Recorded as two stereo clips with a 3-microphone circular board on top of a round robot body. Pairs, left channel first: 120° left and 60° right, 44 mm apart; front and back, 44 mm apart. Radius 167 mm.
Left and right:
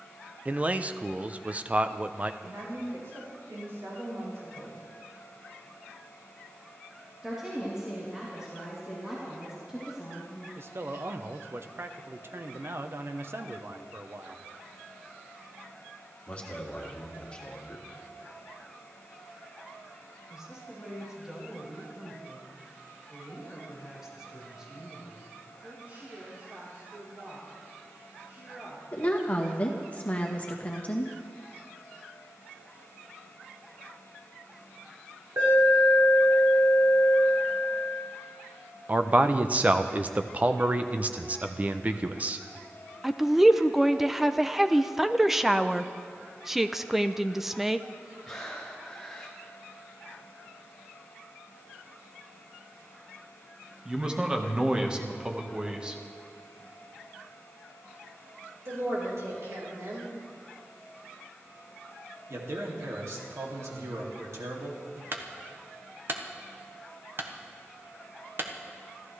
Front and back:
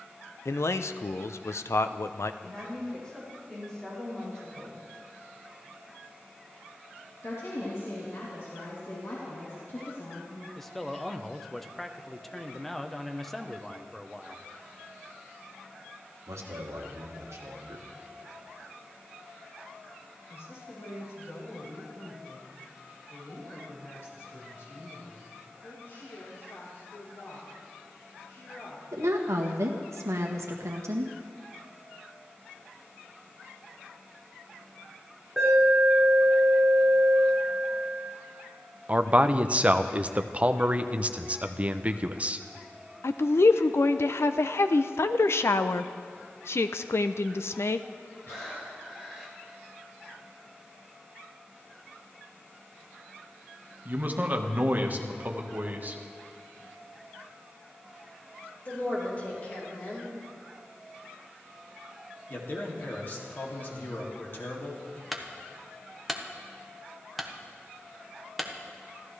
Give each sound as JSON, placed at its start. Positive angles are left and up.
{"t": 0.5, "sound": "a man speaking", "azimuth_deg": 0, "distance_m": 0.7}
{"t": 2.4, "sound": "a woman speaking", "azimuth_deg": -75, "distance_m": 7.0}
{"t": 7.2, "sound": "a woman speaking", "azimuth_deg": 15, "distance_m": 4.0}
{"t": 10.6, "sound": "a man speaking", "azimuth_deg": -85, "distance_m": 1.1}
{"t": 16.3, "sound": "a man speaking", "azimuth_deg": -175, "distance_m": 2.0}
{"t": 20.3, "sound": "a woman speaking", "azimuth_deg": 15, "distance_m": 4.5}
{"t": 25.6, "sound": "a woman speaking", "azimuth_deg": -20, "distance_m": 4.0}
{"t": 28.9, "sound": "a woman speaking", "azimuth_deg": 180, "distance_m": 1.4}
{"t": 35.4, "sound": "an alarm", "azimuth_deg": -90, "distance_m": 6.0}
{"t": 38.9, "sound": "a man speaking", "azimuth_deg": -120, "distance_m": 0.6}
{"t": 43.0, "sound": "a woman speaking", "azimuth_deg": 25, "distance_m": 0.6}
{"t": 48.2, "sound": "breathing", "azimuth_deg": 40, "distance_m": 1.2}
{"t": 53.9, "sound": "a man speaking", "azimuth_deg": -130, "distance_m": 1.6}
{"t": 58.6, "sound": "a woman speaking", "azimuth_deg": -55, "distance_m": 4.5}
{"t": 62.3, "sound": "a man speaking", "azimuth_deg": -45, "distance_m": 2.5}
{"t": 65.1, "sound": "a clunk", "azimuth_deg": -90, "distance_m": 1.6}